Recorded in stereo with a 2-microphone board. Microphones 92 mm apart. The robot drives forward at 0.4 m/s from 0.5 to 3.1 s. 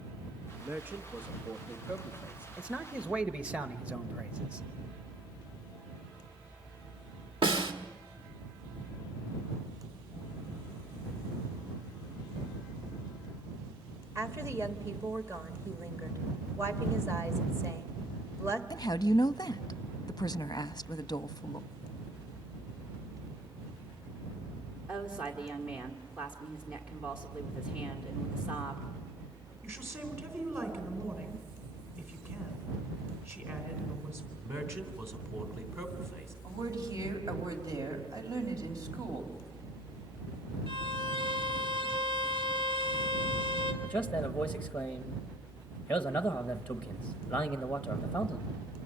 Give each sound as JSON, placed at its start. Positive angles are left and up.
{"t": 0.6, "sound": "a man speaking", "side_deg": -25, "distance_m": 1.0}
{"t": 2.6, "sound": "a man speaking", "side_deg": -15, "distance_m": 1.0}
{"t": 7.4, "sound": "a snare drum", "side_deg": -75, "distance_m": 1.7}
{"t": 14.2, "sound": "a woman speaking", "side_deg": -35, "distance_m": 1.3}
{"t": 18.7, "sound": "a woman speaking", "side_deg": 45, "distance_m": 0.6}
{"t": 24.9, "sound": "a woman speaking", "side_deg": -10, "distance_m": 1.9}
{"t": 29.6, "sound": "a woman speaking", "side_deg": -30, "distance_m": 3.5}
{"t": 34.4, "sound": "a man speaking", "side_deg": -30, "distance_m": 3.0}
{"t": 36.4, "sound": "a woman speaking", "side_deg": -40, "distance_m": 4.0}
{"t": 40.7, "sound": "a violin", "side_deg": -80, "distance_m": 3.0}
{"t": 43.8, "sound": "a man speaking", "side_deg": 15, "distance_m": 0.9}